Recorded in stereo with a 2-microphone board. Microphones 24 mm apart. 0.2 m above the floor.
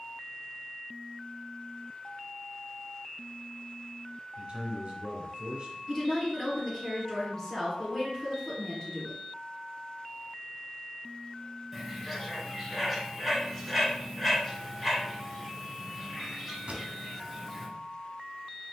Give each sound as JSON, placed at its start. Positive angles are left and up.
{"t": 4.4, "sound": "a man speaking", "side_deg": -40, "distance_m": 1.6}
{"t": 5.9, "sound": "a woman speaking", "side_deg": 20, "distance_m": 2.0}
{"t": 11.7, "sound": "a bird", "side_deg": 5, "distance_m": 2.0}
{"t": 16.7, "sound": "a pop", "side_deg": -55, "distance_m": 0.9}